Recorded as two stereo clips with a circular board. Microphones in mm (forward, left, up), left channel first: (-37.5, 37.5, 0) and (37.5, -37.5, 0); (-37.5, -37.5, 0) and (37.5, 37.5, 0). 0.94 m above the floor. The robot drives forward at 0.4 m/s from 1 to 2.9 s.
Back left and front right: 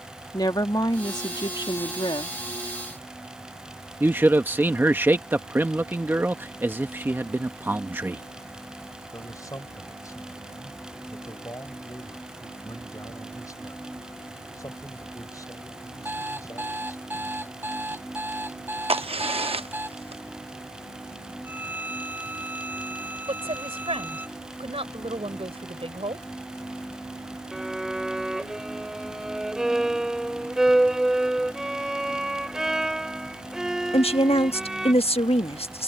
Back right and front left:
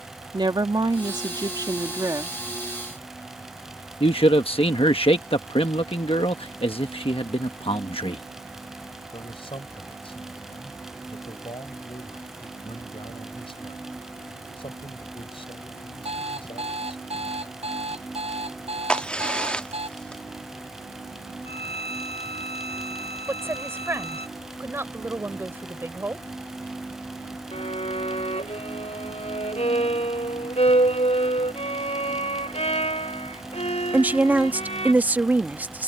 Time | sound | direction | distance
0.3 | a woman speaking | 90° left | ?
4.0 | a man speaking | 115° right | ?
9.1 | a man speaking | 170° right | ?
16.1 | an alarm clock | 25° left | ?
18.9 | a crack | 55° right | ?
21.4 | a violin | 120° right | ?
23.3 | a woman speaking | 25° right | ?
27.5 | a violin | 130° right | ?
33.9 | a woman speaking | 120° left | ?